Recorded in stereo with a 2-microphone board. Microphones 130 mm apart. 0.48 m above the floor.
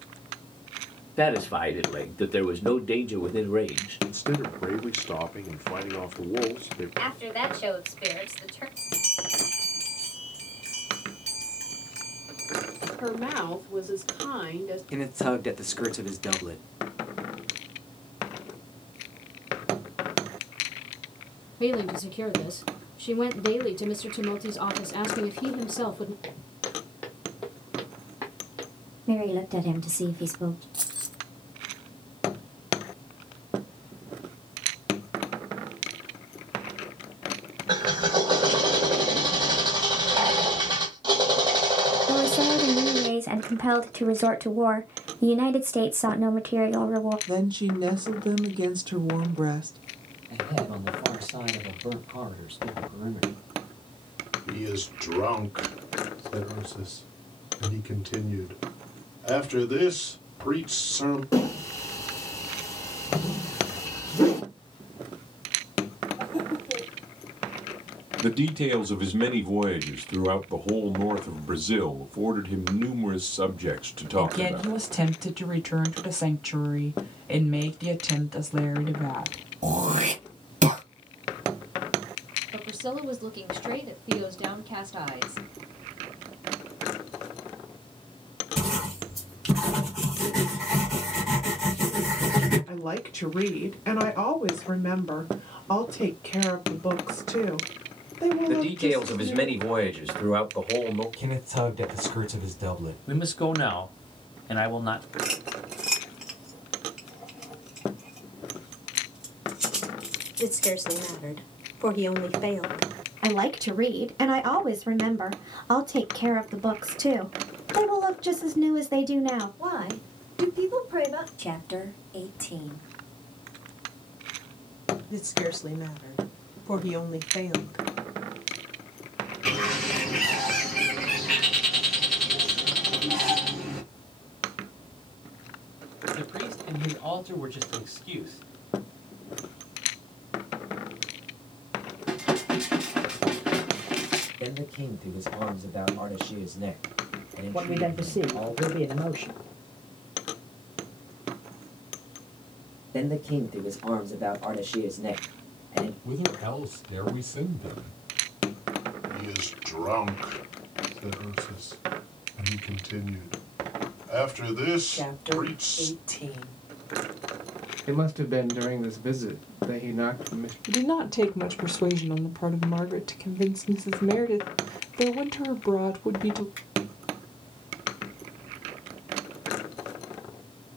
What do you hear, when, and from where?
1.2 s a man speaking: 15° left (ahead or behind), 0.8 m
4.1 s a man speaking: 15° left (ahead or behind), 0.7 m
7.0 s a woman speaking: 15° left (ahead or behind), 2.5 m
8.8 s a chime: 60° right (ahead or behind), 1.2 m
13.0 s a woman speaking: 10° right (ahead or behind), 1.1 m
14.9 s a man speaking: 5° left (ahead or behind), 0.8 m
21.6 s a woman speaking: 35° left (ahead or behind), 1.1 m
26.2 s footsteps: 30° left (ahead or behind), 1.3 m; by 28.7 s 30° right (ahead or behind), 1.3 m
29.1 s a woman speaking: 25° right (ahead or behind), 1.3 m
30.7 s keys jangling: 35° right (ahead or behind), 0.6 m
37.7 s a drill: 35° right (ahead or behind), 1.0 m
42.1 s a woman speaking: 15° right (ahead or behind), 0.7 m
47.3 s a woman speaking: 35° right (ahead or behind), 0.8 m
50.3 s a man speaking: 45° right (ahead or behind), 1.4 m
54.5 s a man speaking: 5° right (ahead or behind), 2 m
61.3 s a whoosh: 25° left (ahead or behind), 0.9 m
66.2 s laughter: 10° left (ahead or behind), 2 m
68.2 s a man speaking: 45° right (ahead or behind), 0.9 m
74.2 s a woman speaking: centre (ahead or behind), 2.5 m
79.6 s throat clearing: 65° right (ahead or behind), 1.2 m
82.5 s a woman speaking: 35° right (ahead or behind), 1.1 m
88.6 s writing: centre (ahead or behind), 2 m
92.7 s a woman speaking: 25° left (ahead or behind), 1.0 m
98.5 s a man speaking: 5° left (ahead or behind), 2.0 m
101.2 s a man speaking: 40° right (ahead or behind), 1.8 m
103.1 s a man speaking: 35° left (ahead or behind), 0.8 m
105.2 s cutlery clinking: 5° right (ahead or behind), 1.4 m
110.4 s a woman speaking: 20° left (ahead or behind), 1.1 m
113.2 s a woman speaking: 30° right (ahead or behind), 1.0 m
119.6 s a woman speaking: 25° right (ahead or behind), 1.7 m
121.4 s a woman speaking: 15° left (ahead or behind), 1.2 m
125.1 s a woman speaking: 30° left (ahead or behind), 1.3 m
129.4 s a bird: centre (ahead or behind), 1.6 m
136.2 s a man speaking: 10° right (ahead or behind), 2.5 m
142.1 s dishes clattering: 5° right (ahead or behind), 0.7 m
144.4 s a man speaking: 40° right (ahead or behind), 1.6 m
147.5 s a man speaking: 35° right (ahead or behind), 0.9 m
152.9 s a man speaking: 25° right (ahead or behind), 1.1 m
156.0 s a man speaking: 45° right (ahead or behind), 1.7 m
159.1 s a man speaking: 10° right (ahead or behind), 2.5 m
164.9 s a woman speaking: 10° left (ahead or behind), 2 m
167.9 s a man speaking: 25° right (ahead or behind), 0.8 m
170.7 s a woman speaking: 30° left (ahead or behind), 0.7 m
176.6 s a finger snap: 15° right (ahead or behind), 1.8 m